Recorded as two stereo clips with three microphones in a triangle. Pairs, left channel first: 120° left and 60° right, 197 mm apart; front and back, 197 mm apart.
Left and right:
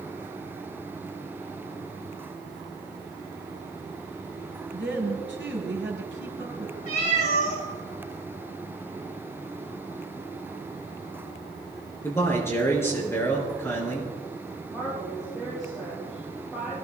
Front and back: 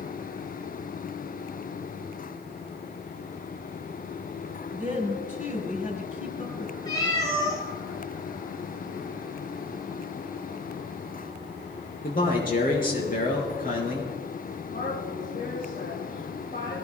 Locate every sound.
4.7 s a woman speaking: 45° right, 4.5 m
6.9 s a cat meowing: 70° left, 7.5 m
12.0 s a man speaking: 45° left, 4 m
14.7 s a woman speaking: 30° left, 8.5 m